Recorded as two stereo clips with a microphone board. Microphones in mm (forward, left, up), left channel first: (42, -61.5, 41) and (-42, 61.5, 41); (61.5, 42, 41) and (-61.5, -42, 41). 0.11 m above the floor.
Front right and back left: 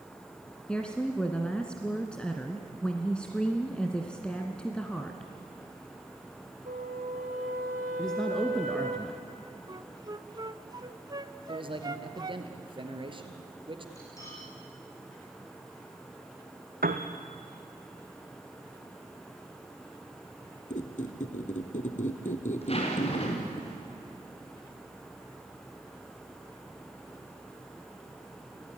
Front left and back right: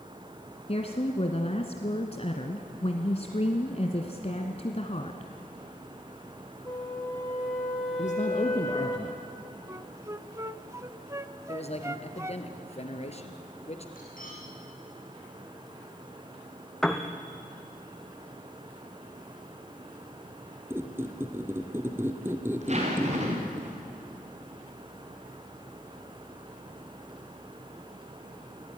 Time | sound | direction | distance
0.7 | a woman speaking | 25° left | 1.4 m
6.7 | a flute | 105° left | 4 m
8.0 | a man speaking | 30° left | 1.8 m
9.7 | a flute | 160° left | 0.8 m
11.5 | a man speaking | 75° left | 2.5 m
13.9 | cutlery clinking | 15° left | 7 m
16.8 | a piano | 120° left | 1.7 m
20.7 | a squeak | 75° right | 1.7 m
22.6 | a zipper | 105° right | 5.5 m